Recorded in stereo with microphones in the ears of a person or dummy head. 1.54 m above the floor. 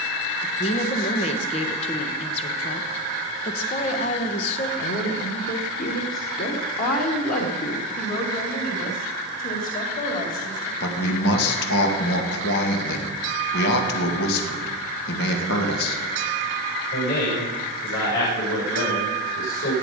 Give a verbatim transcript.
"The Queen of the Mermaids gave it to me," answered Trot. "But Sky Island is so pretty." "Yes, don't I like you?" Remote Loneliness to inspect their license. "But we must talk more quietly. We ought to have whispered. He may have heard us." "Her name, as I afterward learned, is Sophie."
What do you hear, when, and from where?
0.4 s a woman speaking: 35° left (ahead or behind), 1.4 m
4.8 s a woman speaking: 45° left (ahead or behind), 1.4 m
8.0 s a woman speaking: 45° left (ahead or behind), 2.5 m
10.8 s a man speaking: 65° left (ahead or behind), 2.5 m
16.9 s a man speaking: 75° left (ahead or behind), 7 m